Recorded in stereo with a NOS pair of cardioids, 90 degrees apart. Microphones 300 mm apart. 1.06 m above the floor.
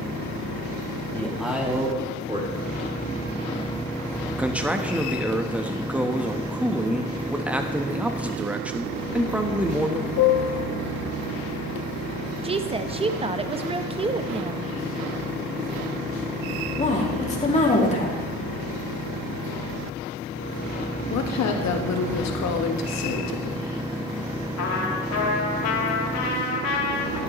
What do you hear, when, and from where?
1.1 s a man speaking: 10° left, 1.7 m; by 2.9 s 20° right, 4 m
4.4 s a man speaking: 5° right, 1.2 m
10.2 s a piano: 65° left, 0.6 m
12.4 s a woman speaking: 20° right, 0.9 m
16.8 s a woman speaking: 25° left, 2.5 m
21.1 s a woman speaking: 65° left, 1.5 m
24.6 s a trumpet: 60° left, 2.5 m